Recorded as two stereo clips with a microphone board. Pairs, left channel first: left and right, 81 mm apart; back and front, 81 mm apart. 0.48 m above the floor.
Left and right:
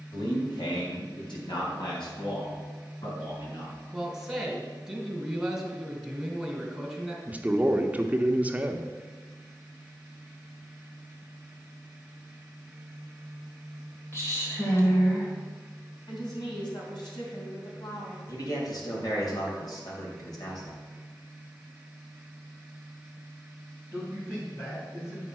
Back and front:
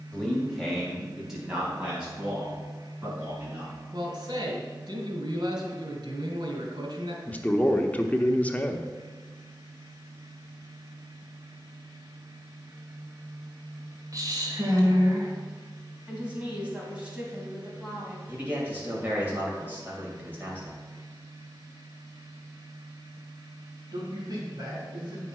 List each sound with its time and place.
0.1 s a man speaking: 105° left, 2 m; by 3.8 s 70° left, 5.5 m
3.9 s a man speaking: straight ahead, 2.5 m
7.3 s a man speaking: 135° right, 0.7 m
14.1 s a woman speaking: 40° left, 1.7 m
16.1 s a woman speaking: 75° left, 3 m
18.3 s a man speaking: 65° left, 3 m
23.9 s a man speaking: 40° left, 3.5 m